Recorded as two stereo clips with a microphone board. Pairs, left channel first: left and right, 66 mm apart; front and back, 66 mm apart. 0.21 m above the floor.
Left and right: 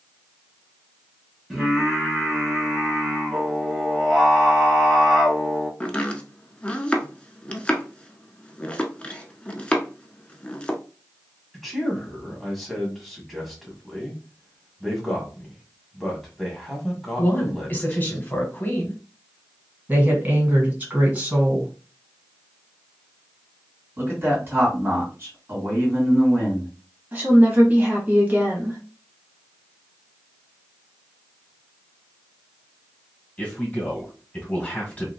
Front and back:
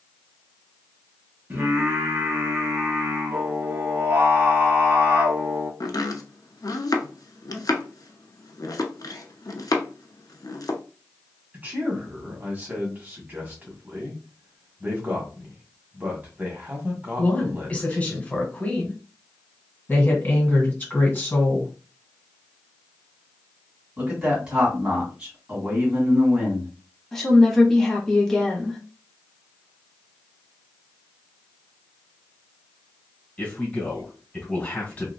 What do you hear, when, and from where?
1.5 s singing: 170° right, 1.1 m
5.8 s chopping: 20° left, 0.6 m
11.5 s a man speaking: straight behind, 1.3 m
17.2 s a woman speaking: 55° left, 1.3 m
19.9 s a woman speaking: 45° right, 2 m
24.0 s a man speaking: 110° right, 2 m
27.1 s a woman speaking: 75° right, 1.2 m
33.4 s a man speaking: 45° left, 1.7 m